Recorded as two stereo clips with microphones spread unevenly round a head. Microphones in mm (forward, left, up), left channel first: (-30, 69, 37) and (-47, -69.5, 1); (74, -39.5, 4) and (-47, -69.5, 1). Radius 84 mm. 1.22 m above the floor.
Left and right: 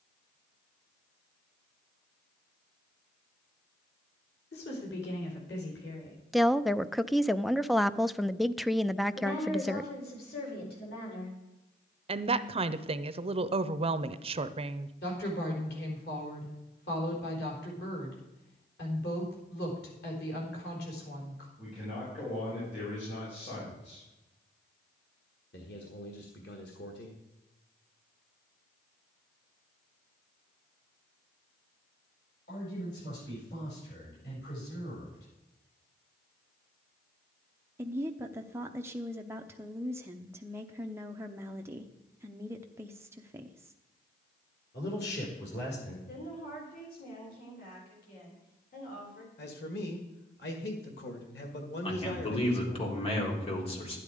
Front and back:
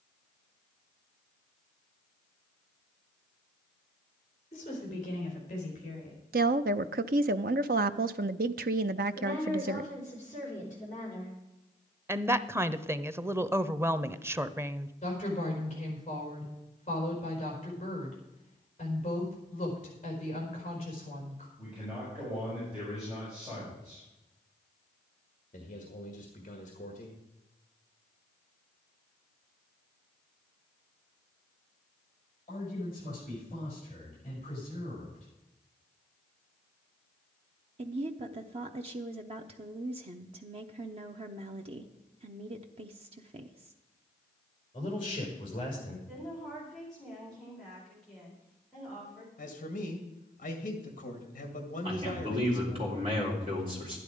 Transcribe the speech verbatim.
Still, there were cookies and wonderful apples from the big tree in the The backyard for mandarin is dessert. often subservient to the mandarin. And that kind of thing is a little overwhelming at short range. It needed but the thought that she was about to lose him to make her know her malady and meet it face to face. Then the hard faced man came back again and offered. As for me, I hate the court and have but one I can't desire to believe visit that my twelve home. Mayo killed Sir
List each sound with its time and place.
4.5 s a woman speaking: 75° left, 3 m; by 6.2 s 60° left, 5 m
6.3 s a woman speaking: 170° left, 0.5 m
9.2 s a woman speaking: 90° left, 5 m
12.1 s a woman speaking: 100° right, 0.7 m
15.0 s a woman speaking: 70° left, 4.5 m
21.6 s a man speaking: 115° left, 6 m
25.5 s a man speaking: 60° left, 1.5 m
32.5 s a man speaking: 70° left, 6 m
37.8 s a woman speaking: 150° right, 0.8 m
44.7 s a man speaking: 75° left, 5.5 m
46.1 s a woman speaking: 100° left, 4 m
49.4 s a man speaking: 55° left, 2.0 m
51.8 s a man speaking: 130° left, 3.5 m